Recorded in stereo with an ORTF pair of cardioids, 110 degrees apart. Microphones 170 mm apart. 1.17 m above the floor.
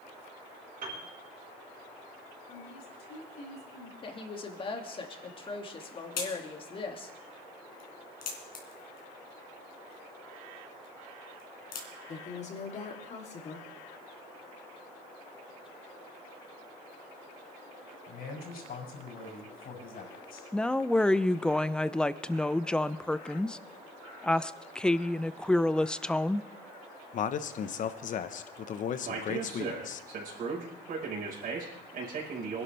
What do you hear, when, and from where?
0.8 s a piano: 55° right, 5 m
2.5 s a woman speaking: 65° left, 5 m
4.0 s a woman speaking: 30° left, 2 m
6.2 s a crack: 65° left, 3 m
12.1 s a woman speaking: 45° left, 3 m
18.1 s a man speaking: 60° left, 7.5 m
20.5 s a woman speaking: 5° left, 0.5 m
27.1 s a man speaking: 55° left, 1.0 m
29.0 s a man speaking: 55° right, 5 m